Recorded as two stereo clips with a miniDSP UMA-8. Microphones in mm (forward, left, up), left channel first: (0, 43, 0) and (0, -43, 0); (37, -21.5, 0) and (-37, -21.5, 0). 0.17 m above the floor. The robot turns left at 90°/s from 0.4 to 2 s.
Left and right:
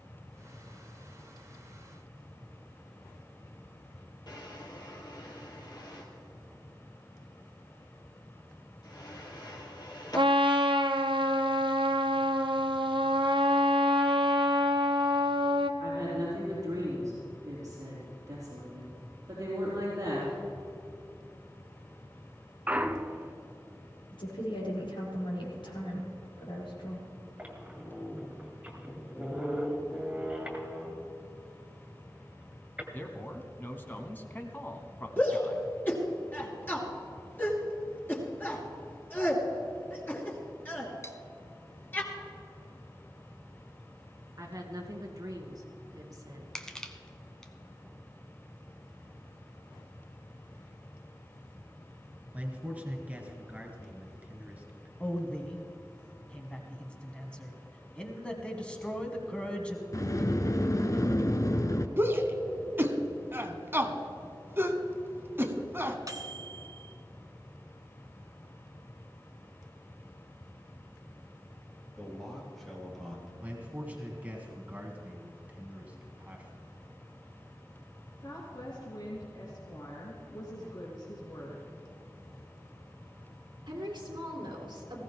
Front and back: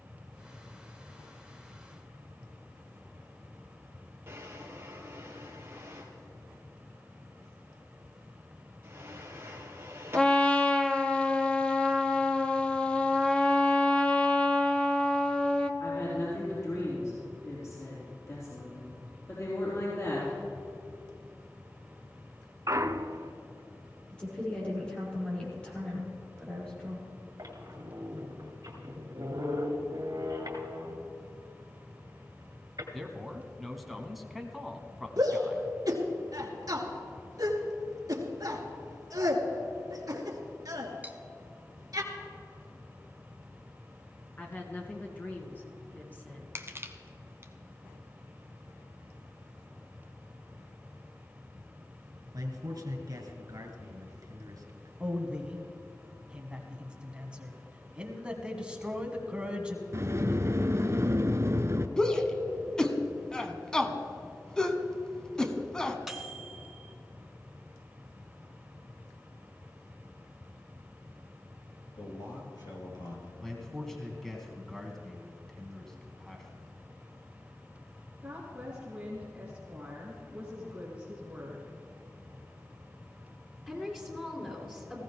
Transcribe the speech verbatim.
It's a pity I didn't count the money at the time, but I was drunk. Therefore, no stones can fall from the sky. I've had nothing but dreams, Bibb said. My unfortunate guest regards me with the tenderest. Only, came back the instant answer, in that they destroy the courage of... The lot fell upon. My unfortunate guest regards me with the tenderest compassion. Southwest Wind, Esquire, was as good as his word. Henry Smallnose, a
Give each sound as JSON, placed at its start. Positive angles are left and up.
{"t": 4.3, "sound": "a drawer", "azimuth_deg": 125, "distance_m": 2.5}
{"t": 10.2, "sound": "a trumpet", "azimuth_deg": -75, "distance_m": 0.9}
{"t": 15.8, "sound": "a woman speaking", "azimuth_deg": -45, "distance_m": 4.5}
{"t": 22.7, "sound": "a clunk", "azimuth_deg": -155, "distance_m": 0.6}
{"t": 24.1, "sound": "a woman speaking", "azimuth_deg": 75, "distance_m": 5.5}
{"t": 27.4, "sound": "a squeak", "azimuth_deg": -165, "distance_m": 2.0}
{"t": 32.9, "sound": "a man speaking", "azimuth_deg": 95, "distance_m": 1.2}
{"t": 35.2, "sound": "a shout", "azimuth_deg": 155, "distance_m": 2.5}
{"t": 41.0, "sound": "cutlery clinking", "azimuth_deg": 125, "distance_m": 0.9}
{"t": 44.4, "sound": "a woman speaking", "azimuth_deg": -60, "distance_m": 2.0}
{"t": 46.5, "sound": "crushing", "azimuth_deg": 170, "distance_m": 1.0}
{"t": 52.3, "sound": "a man speaking", "azimuth_deg": -160, "distance_m": 2.0}
{"t": 55.0, "sound": "a man speaking", "azimuth_deg": 140, "distance_m": 1.5}
{"t": 59.9, "sound": "a sliding door", "azimuth_deg": 135, "distance_m": 0.7}
{"t": 62.0, "sound": "a shout", "azimuth_deg": -70, "distance_m": 1.1}
{"t": 66.1, "sound": "a microwave", "azimuth_deg": -95, "distance_m": 1.2}
{"t": 72.0, "sound": "a man speaking", "azimuth_deg": 5, "distance_m": 4.0}
{"t": 73.4, "sound": "a man speaking", "azimuth_deg": -75, "distance_m": 1.7}
{"t": 78.2, "sound": "a woman speaking", "azimuth_deg": 110, "distance_m": 2.5}
{"t": 83.7, "sound": "a woman speaking", "azimuth_deg": -80, "distance_m": 2.5}